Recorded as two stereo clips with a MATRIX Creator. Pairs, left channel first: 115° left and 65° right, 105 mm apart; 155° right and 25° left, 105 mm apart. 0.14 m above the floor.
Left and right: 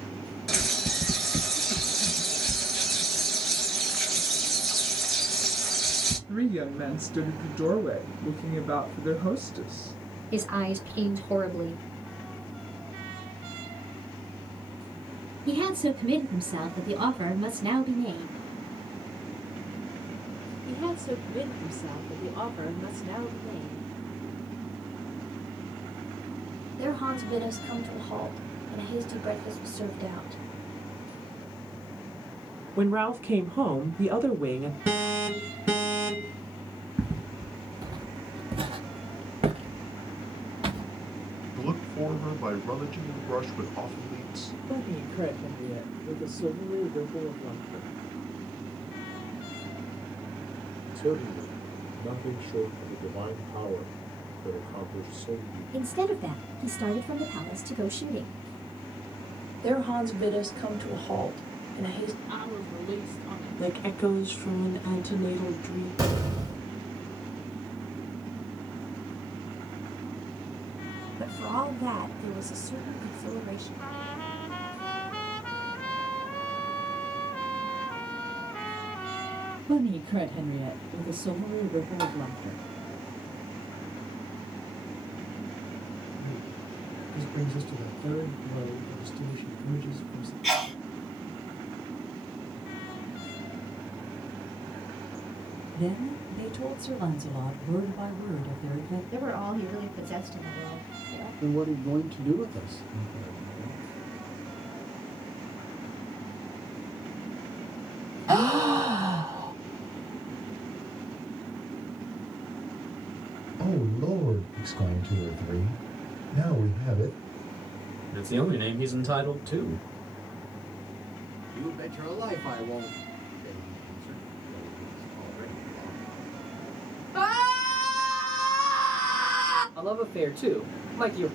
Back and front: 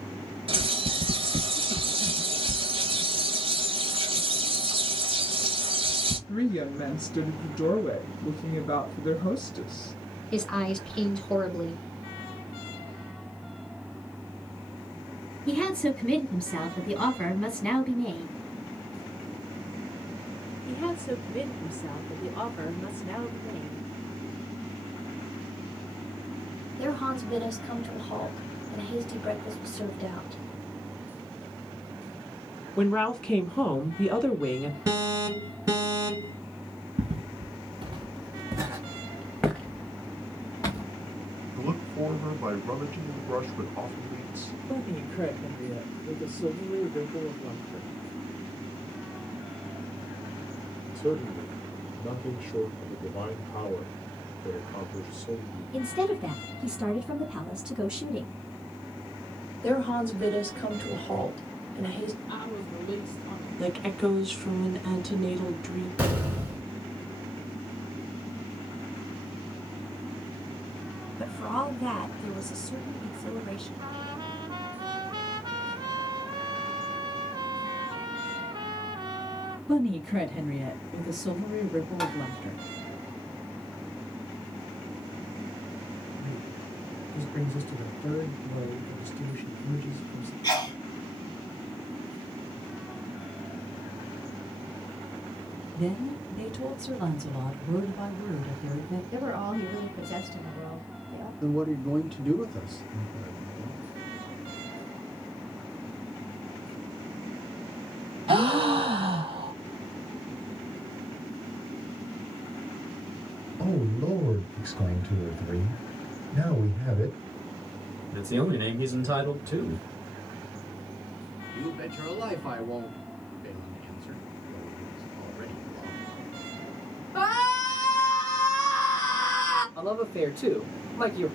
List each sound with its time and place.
0.5 s a bird: 25° left, 0.8 m
6.3 s a woman speaking: 130° right, 2.5 m
10.3 s a woman speaking: 95° right, 1.3 m
15.5 s a woman speaking: 85° right, 2.5 m
20.7 s a woman speaking: 90° right, 1.9 m
26.8 s a woman speaking: 70° right, 1.9 m
32.8 s a woman speaking: 90° right, 1.1 m
34.9 s an alarm: 10° right, 1.7 m
37.0 s footsteps: 5° left, 1.3 m; by 40.9 s 105° right, 1.4 m
41.6 s a man speaking: 20° left, 1.0 m
44.7 s a woman speaking: 90° right, 2 m
51.0 s a man speaking: 75° right, 1.8 m
55.7 s a woman speaking: 50° right, 1.4 m
59.6 s a woman speaking: 90° right, 2.5 m
62.3 s a woman speaking: 130° right, 2.5 m
63.6 s a woman speaking: 115° left, 1.1 m
66.0 s an explosion: 40° right, 1.6 m
71.2 s a woman speaking: 80° right, 1.2 m
73.8 s a trumpet: 40° left, 1.0 m
79.7 s a woman speaking: 70° right, 1.9 m
82.0 s tapping: 70° right, 0.8 m
86.2 s a man speaking: 95° right, 2.5 m
90.4 s a sneeze: 155° right, 1.4 m
95.8 s a woman speaking: 80° right, 2.5 m
99.1 s a woman speaking: 10° right, 1.2 m
101.4 s a man speaking: 70° right, 2 m
108.3 s a gasp: 10° right, 1.2 m
113.6 s a man speaking: 85° right, 2.5 m
118.1 s a man speaking: 25° right, 1.5 m
121.5 s a man speaking: 60° right, 1.5 m
127.2 s a shout: 175° right, 1.3 m
129.8 s a man speaking: 115° right, 1.2 m